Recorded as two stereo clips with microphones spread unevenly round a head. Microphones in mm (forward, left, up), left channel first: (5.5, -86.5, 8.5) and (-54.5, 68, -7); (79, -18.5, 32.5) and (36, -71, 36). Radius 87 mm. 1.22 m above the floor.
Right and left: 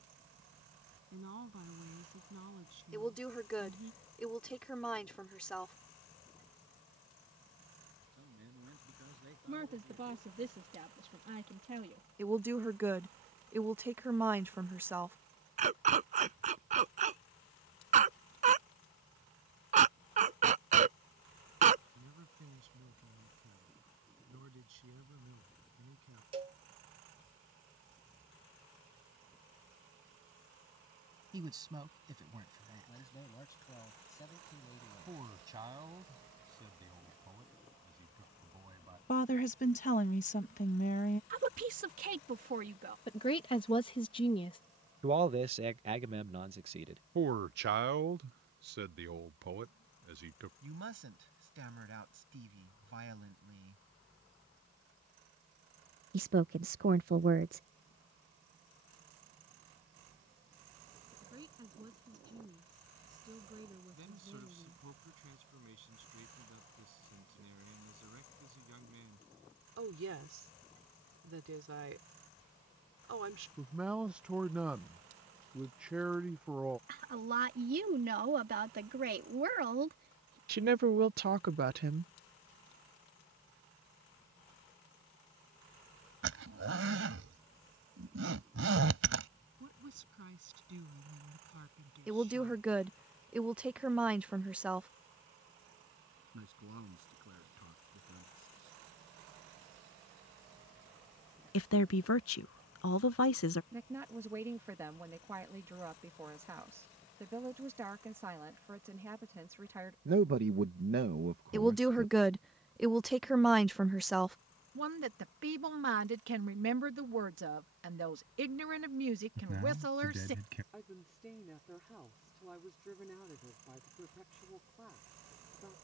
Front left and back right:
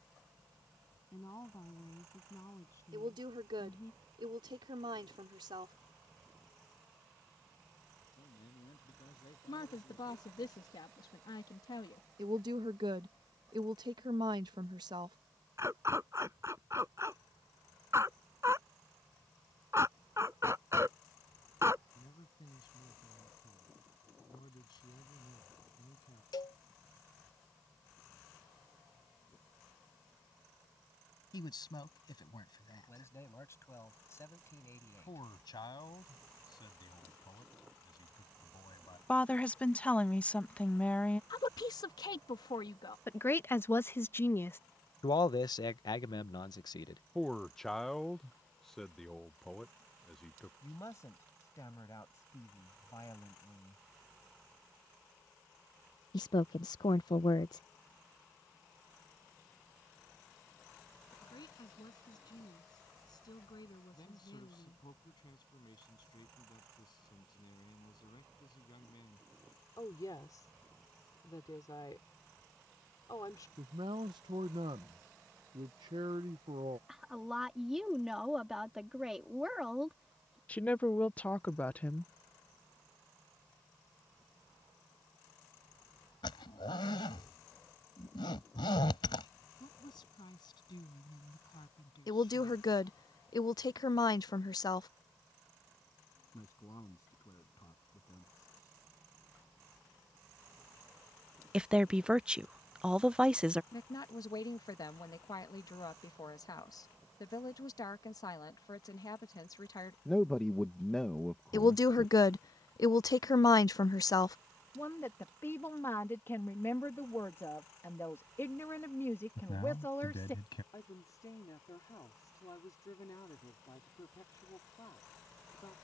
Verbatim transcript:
In all thy ways acknowledge him. It will do her good. He... It will take her mind from herself. Martha's the boss of this establishment, I can tell you. It will do her good. It will take her mind from herself. Never finished making that candle, nor did she ever make any candle. He would smoke if it weren't for that. Wednesday, March twelfth, seventeen eighty-eight. Poor child, said the old poet as he took the boy by... Father has been telling me something, Mary. Have a piece of cake before you go. But great as was his genius. To all this, Ag Agamemnon succeeded. Poor child, said the old poet as he took... You mustn't, stammered out Stevie violently. He spoke in scornful words. Great as was his genius, still greater was then his vanity. Then serves sepulchral transformation straightened up this centenarian as erect as a young man. Oh, yes. That is, I... Oh, I'm sure... With malice toward none, with charity for all. A lot you know about the great world. She never will talk about him. What was Christ doing in the carpenter's It will do her good. It will take her mind from herself. Nice gloves, declared Tot with emphasis. If there be virtue, all the vices are... McNutt was waiting for them when they quietly drew up before his house. The village was dark and silent, for its inhabitants retired... Nobody would know, of course. It will do her good. It will take her mind from herself. One that the feeble-minded can remember the words of, and those ignorant of music can now, whistle or sing. I've been staying at their house till I was driven out of it by the perpetual clack. About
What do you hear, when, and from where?
1.1 s a woman speaking: 120° left
2.9 s a woman speaking: 155° right
8.1 s a man speaking: 80° left
9.5 s a woman speaking: 55° left
12.2 s a woman speaking: 170° right
15.6 s a dog barking: 155° left
21.9 s a man speaking: 90° left
26.3 s a cowbell: 50° left
31.3 s a man speaking: 40° left
32.9 s a man speaking: 5° left
35.1 s a man speaking: 40° left
39.1 s a woman speaking: 20° right
41.3 s a woman speaking: 65° left
43.1 s a woman speaking: 5° right
45.0 s a man speaking: 55° left
47.1 s a man speaking: 135° left
50.6 s a man speaking: 115° left
56.1 s a woman speaking: 70° left
61.1 s a woman speaking: 40° left
63.9 s a man speaking: 90° left
69.8 s a woman speaking: 110° left
73.6 s a man speaking: 165° right
76.9 s a woman speaking: 145° left
80.5 s a woman speaking: 115° left
86.2 s a zipper: 85° left
89.6 s a woman speaking: 80° left
92.1 s a woman speaking: 25° left
96.3 s a man speaking: 110° left
101.5 s a woman speaking: 55° right
103.7 s a woman speaking: 35° left
110.0 s a man speaking: 135° left
111.5 s a woman speaking: 20° left
114.8 s a woman speaking: 120° left
119.3 s a man speaking: 65° left
120.7 s a woman speaking: 20° left